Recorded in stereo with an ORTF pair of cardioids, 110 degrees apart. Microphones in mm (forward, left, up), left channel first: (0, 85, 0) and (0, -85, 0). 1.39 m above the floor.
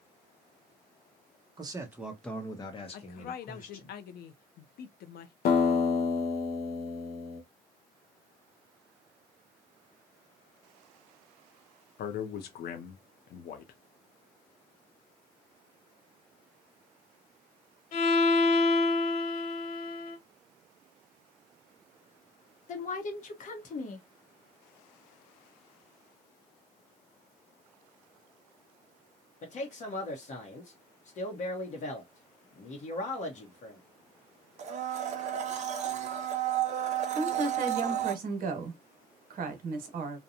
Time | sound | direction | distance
1.6 | a man speaking | 25° right | 0.8 m
2.9 | a woman speaking | 65° left | 0.6 m
5.5 | a guitar | 65° left | 0.6 m
12.0 | a man speaking | 65° left | 0.7 m
17.9 | a violin | 50° left | 1.3 m
22.7 | a woman speaking | 50° left | 0.9 m
29.4 | a man speaking | 45° left | 0.9 m
34.6 | a blender | 40° right | 0.6 m
37.1 | a woman speaking | 55° right | 1.1 m